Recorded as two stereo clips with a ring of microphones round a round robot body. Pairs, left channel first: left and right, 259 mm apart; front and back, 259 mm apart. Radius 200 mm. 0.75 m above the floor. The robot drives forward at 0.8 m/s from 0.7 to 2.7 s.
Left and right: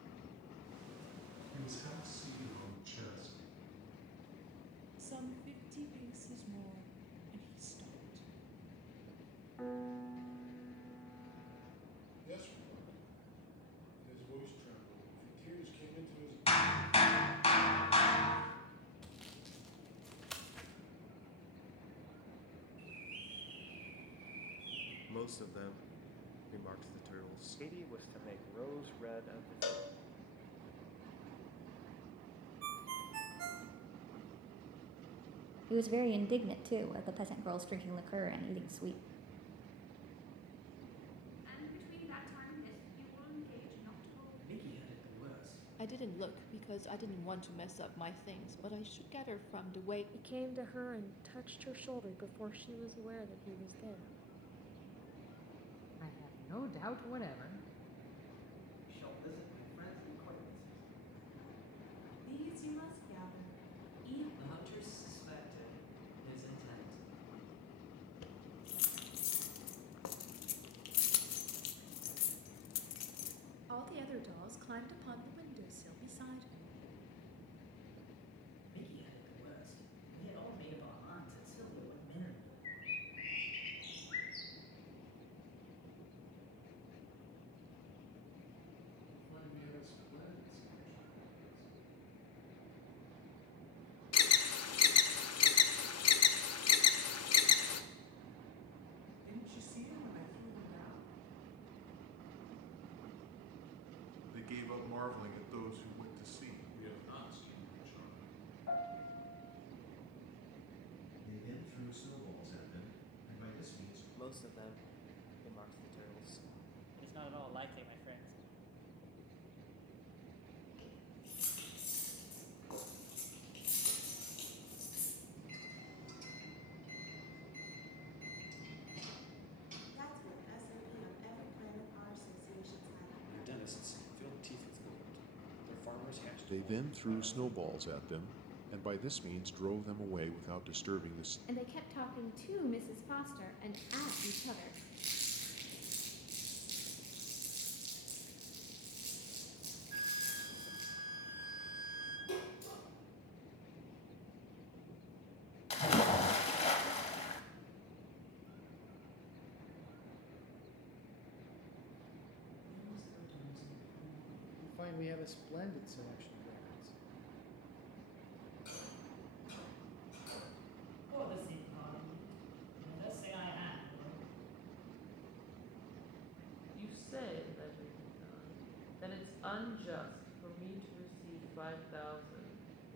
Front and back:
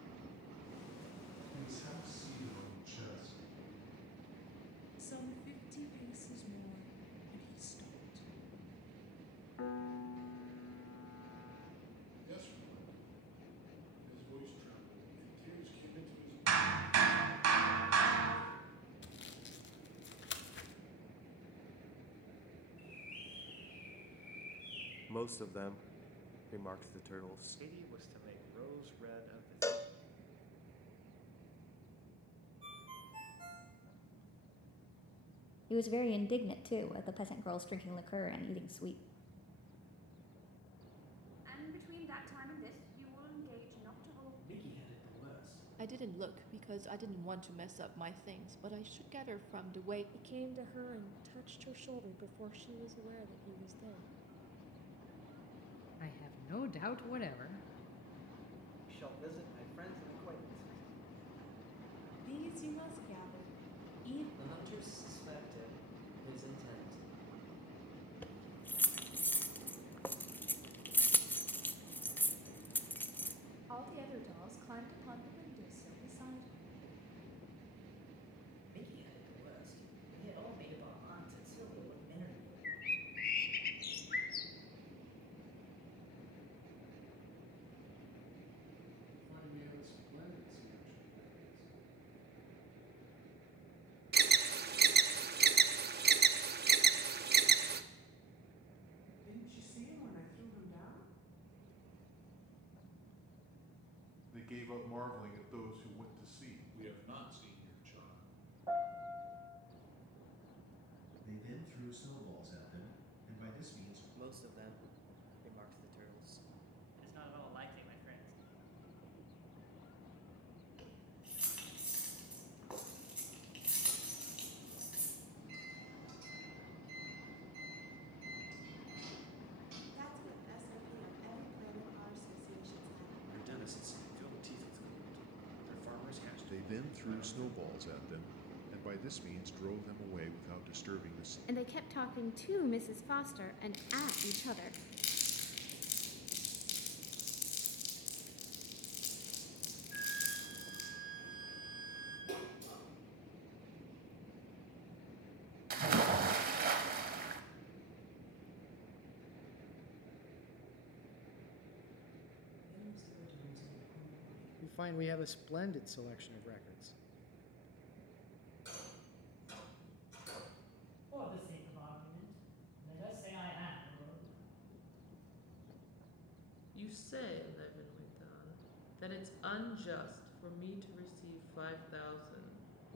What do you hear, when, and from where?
1.5 s a man speaking: 125° right, 5 m; by 3.4 s 135° right, 5.5 m
5.0 s a woman speaking: 35° right, 0.9 m
9.6 s a piano: 5° left, 0.8 m
12.2 s a man speaking: 150° left, 4.5 m
16.5 s hammering: 155° left, 1.3 m
19.0 s sawing: straight ahead, 0.7 m
22.8 s a bird: 60° right, 2 m
25.1 s a man speaking: 80° left, 0.7 m
27.6 s a man speaking: 175° left, 1.1 m
29.6 s a cowbell: 80° left, 0.6 m
32.6 s a ringtone: 110° right, 0.6 m
35.7 s a woman speaking: 45° right, 0.6 m
41.5 s a woman speaking: 100° left, 2 m
44.4 s a man speaking: 75° right, 1.8 m
45.8 s a woman speaking: 140° left, 0.7 m
50.1 s a woman speaking: 170° right, 0.6 m
56.0 s a man speaking: 25° left, 0.5 m
58.8 s a man speaking: 90° left, 3.5 m
62.2 s a woman speaking: 60° left, 2 m
64.4 s a man speaking: 105° left, 3.5 m
68.2 s keys jangling: 85° left, 0.7 m
73.7 s a woman speaking: 105° right, 1.1 m
78.7 s a man speaking: 125° left, 4 m
82.6 s a bird: 45° left, 0.5 m
89.1 s a man speaking: 115° left, 7 m
94.1 s an alarm: 125° left, 0.7 m
99.2 s a woman speaking: 80° right, 2.5 m
104.3 s a man speaking: 95° right, 1.5 m
106.7 s a man speaking: 120° left, 4 m
108.7 s a piano: 105° left, 6 m
111.2 s a man speaking: 130° left, 6.5 m
114.2 s a man speaking: 155° left, 1.2 m
117.0 s a man speaking: 160° right, 1.3 m
120.8 s keys jangling: 95° left, 4 m
125.3 s a microwave: 150° right, 4 m
129.9 s a woman speaking: 130° left, 3 m
133.3 s a man speaking: 145° left, 2 m
136.5 s a man speaking: 150° right, 0.5 m
141.5 s a woman speaking: 40° left, 0.7 m
143.7 s crumpling: 10° right, 1.9 m
149.9 s a flute: 65° right, 1.7 m
152.3 s a splash: 120° left, 7.5 m
155.7 s a splash: 145° left, 0.7 m
162.7 s a woman speaking: 115° left, 7.5 m
164.6 s a man speaking: 40° left, 0.6 m
168.7 s a rattle: 80° left, 7 m
171.1 s a woman speaking: 100° right, 4 m
176.8 s a woman speaking: 5° left, 1.3 m